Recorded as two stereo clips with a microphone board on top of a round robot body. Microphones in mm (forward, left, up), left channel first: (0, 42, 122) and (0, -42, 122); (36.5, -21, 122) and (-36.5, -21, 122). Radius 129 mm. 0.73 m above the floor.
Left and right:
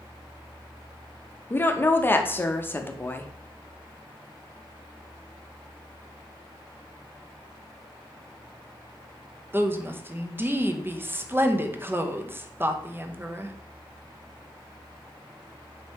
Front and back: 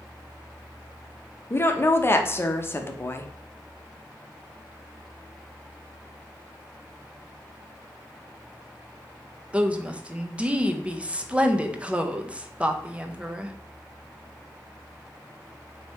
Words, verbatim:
"We don't know that, sir," said the boy. "Those must indeed be splendid clothes," thought the emperor.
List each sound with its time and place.
1.5 s a woman speaking: 40° left, 0.7 m
9.5 s a woman speaking: 120° right, 0.7 m